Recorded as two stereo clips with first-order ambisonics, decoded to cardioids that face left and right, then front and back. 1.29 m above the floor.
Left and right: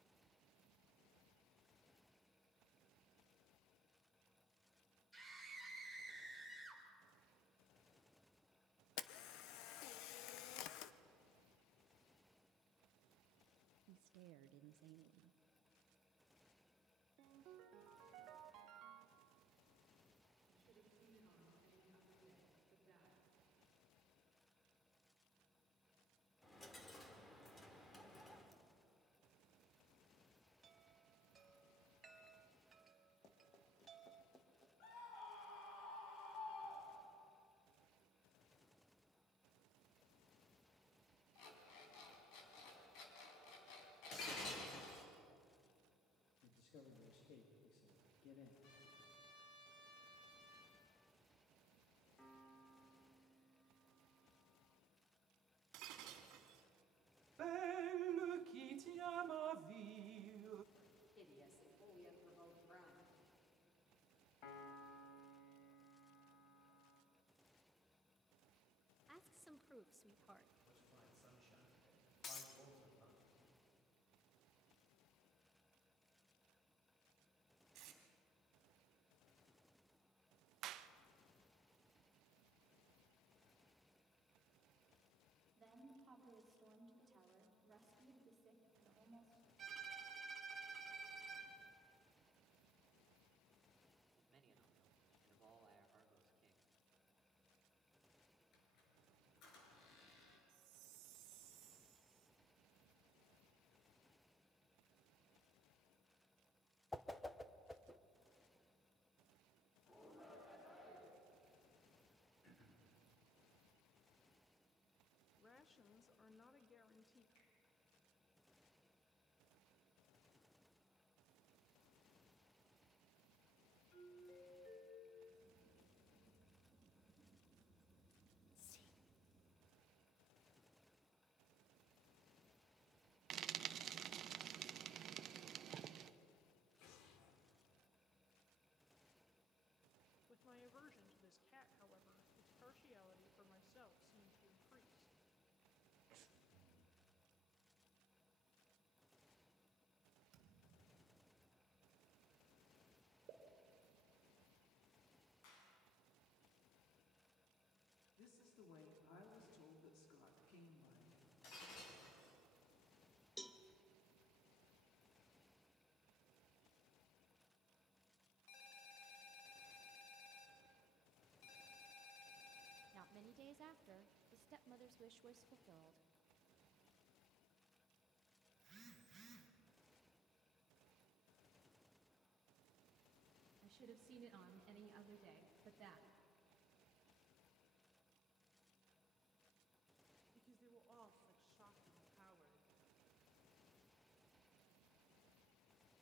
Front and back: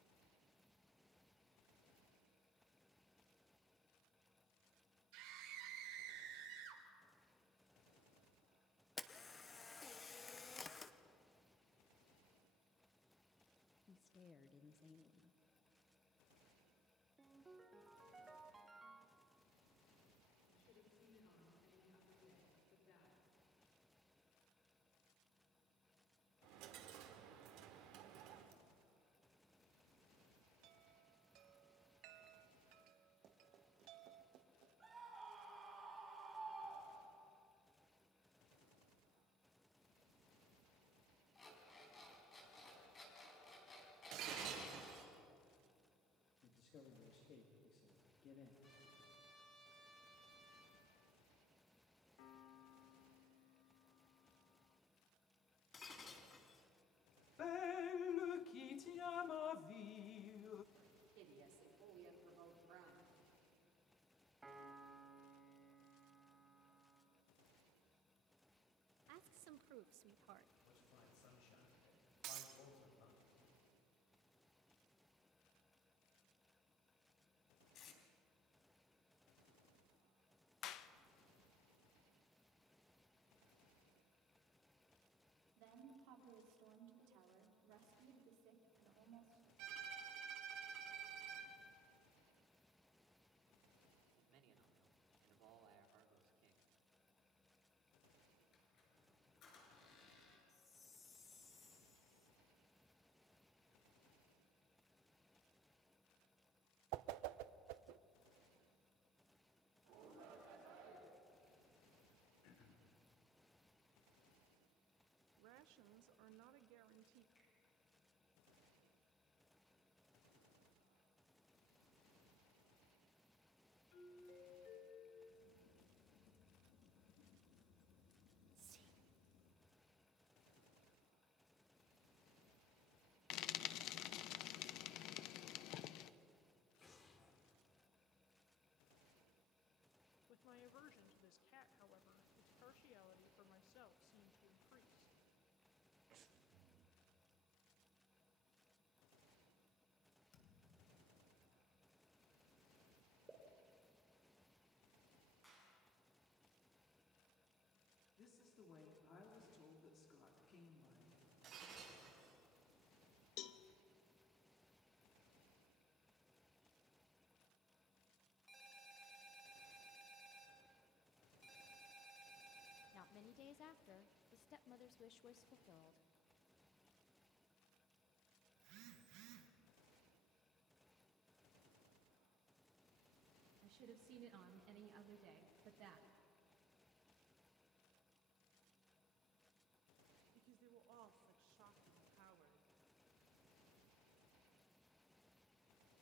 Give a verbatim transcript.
He stared insanely. Discovered your escape, he said. Get in. Belle qui ti ama vive. Hideous, fully unprovoked brown. Ask some proof, sweetheart. Let's find sunshine. Find both of them. Then Topper was stormed to the tower, rescued the sick and almost... Many an honor, and of all our Argos king. Rations are not a guarantee. See. With my aversion to this cat, however, its partiality for myself seems to increase. This is the way I was told that Scott came by. Not many days after, the stepmother's wish was fulfilled. I should have seen it on any other day, but that. Because they were all such shocking powers.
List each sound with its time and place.
5.1 s a scream: 175° left, 4 m
9.0 s a camera shutter: 75° left, 0.8 m
13.9 s a woman speaking: 75° right, 0.7 m
17.2 s a ringtone: 110° right, 1.0 m
20.5 s a woman speaking: 30° right, 5 m
26.4 s a dropped coin: 165° left, 1.8 m
30.6 s a chime: 160° right, 1.5 m
33.2 s running footsteps: 135° left, 3 m; by 34.7 s 165° left, 3 m
34.8 s a scream: 105° left, 5 m
41.4 s an alarm clock: 70° left, 4 m
44.1 s breaking glass: 140° left, 5 m
46.4 s a man speaking: 50° left, 2.5 m
48.6 s a trumpet: 75° left, 7.5 m
52.2 s a piano: 5° left, 1.6 m
55.7 s breaking glass: 65° right, 2.5 m
57.4 s dripping: 50° right, 0.6 m
60.7 s a woman speaking: 160° left, 4.5 m
64.4 s a piano: 105° left, 2 m
69.1 s a woman speaking: straight behind, 0.6 m
70.6 s a man speaking: 10° left, 8 m
72.2 s breaking glass: 150° left, 1.6 m
77.7 s tape being pulled: 50° right, 3.5 m
80.6 s a clap: 45° right, 0.8 m
85.6 s a woman speaking: 160° right, 3 m
89.6 s a violin: 160° right, 3 m
94.2 s a man speaking: 155° right, 3 m
98.5 s a squeak: 50° left, 5 m
100.5 s a chime: 65° right, 1.8 m
106.9 s a whoosh: 175° left, 0.6 m
109.8 s a shout: 165° left, 7.5 m
112.4 s throat clearing: 20° left, 3.5 m
115.4 s a woman speaking: 165° left, 0.8 m
117.3 s a finger snap: 65° left, 9.5 m
123.9 s a doorbell: 30° left, 3 m
125.3 s a crack: 10° right, 2.0 m
128.6 s whispering: 125° left, 1.0 m
133.3 s frying: 35° right, 0.7 m
136.8 s an explosion: 70° left, 1.5 m
140.3 s a woman speaking: 20° left, 0.9 m
146.1 s breathing: 130° right, 1.2 m
150.3 s a thud: 40° right, 2.5 m
153.3 s a pop: 105° right, 2 m
155.4 s a clap: 85° left, 8.5 m
158.2 s a woman speaking: 55° left, 2.5 m
161.4 s breaking glass: 120° left, 6.5 m
163.4 s a cowbell: straight ahead, 0.8 m
168.5 s a ringtone: 90° left, 4 m
172.9 s a woman speaking: 45° right, 0.8 m
178.6 s a phone buzzing: 160° right, 1.6 m
183.6 s a woman speaking: 145° right, 1.5 m
190.3 s a woman speaking: 170° right, 1.2 m